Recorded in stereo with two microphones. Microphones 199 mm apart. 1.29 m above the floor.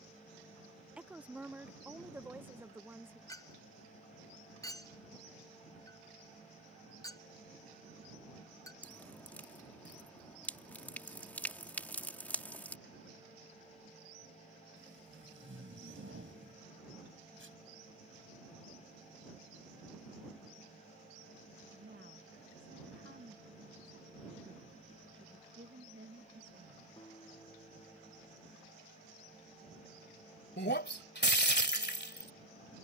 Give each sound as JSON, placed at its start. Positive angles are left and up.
{"t": 1.0, "sound": "a woman speaking", "side_deg": -5}
{"t": 3.3, "sound": "a clink", "side_deg": 15}
{"t": 8.8, "sound": "dripping", "side_deg": 10}
{"t": 14.8, "sound": "tape being pulled", "side_deg": -85}
{"t": 21.7, "sound": "a woman speaking", "side_deg": -65}
{"t": 27.0, "sound": "a guitar", "side_deg": 25}
{"t": 30.6, "sound": "breaking glass", "side_deg": 60}